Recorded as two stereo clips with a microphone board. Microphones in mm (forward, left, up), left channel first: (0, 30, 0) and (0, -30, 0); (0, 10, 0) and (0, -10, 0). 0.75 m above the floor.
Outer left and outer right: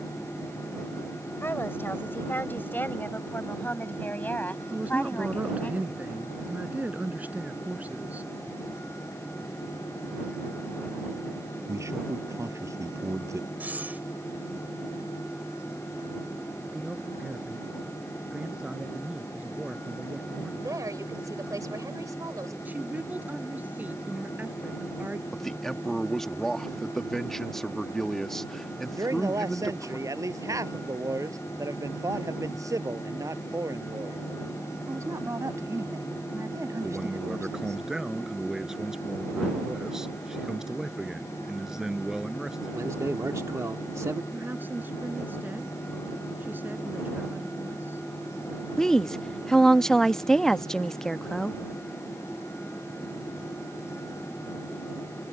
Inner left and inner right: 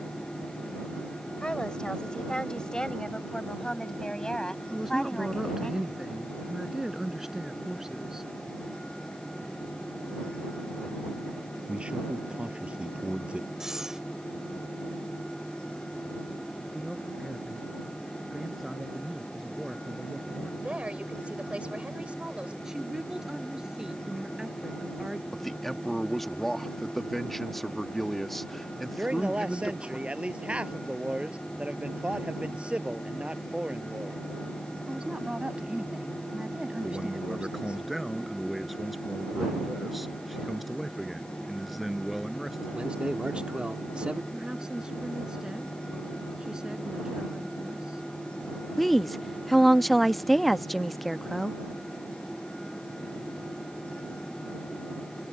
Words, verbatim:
Carlos tells us he found you standing over poor Mohammed Ferreira, fighting like a man. I was not brought up to anything, and I did understand horses. We shuffled cautiously towards it. There you can see the place where Henry swallows. She wriggled on her seat in her effort to argue. But the Emperor was wroth at the vengeance of Virgilius, and during threw the last him into century, at least half of the wars that have been fought have been civil and not foreign wars. I was not brought up to anything, and I didn't understand. But when the weather calms down and the waves once more break less, she comes to life again, and is then well and rested. Wednesday, March twelfth, seven. Perhaps in spring instead, she said in a trembling voice. Please. How long shall I stay as Jimmy Scarecrow?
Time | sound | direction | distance
1.4 | a woman speaking | 40° left (ahead or behind) | ?
4.7 | a woman speaking | 25° right (ahead or behind) | ?
11.7 | a man speaking | 55° right (ahead or behind) | ?
13.6 | breathing | 30° right (ahead or behind) | ?
16.6 | a man speaking | 15° right (ahead or behind) | ?
20.6 | a woman speaking | 75° right (ahead or behind) | ?
22.6 | a woman speaking | 30° right (ahead or behind) | ?
25.3 | a man speaking | 5° left (ahead or behind) | ?
29.0 | a man speaking | 65° right (ahead or behind) | ?
34.9 | a woman speaking | 60° right (ahead or behind) | ?
36.8 | a man speaking | 10° right (ahead or behind) | ?
42.7 | a man speaking | 55° right (ahead or behind) | ?
44.3 | a woman speaking | 30° right (ahead or behind) | ?
48.8 | a woman speaking | 10° left (ahead or behind) | ?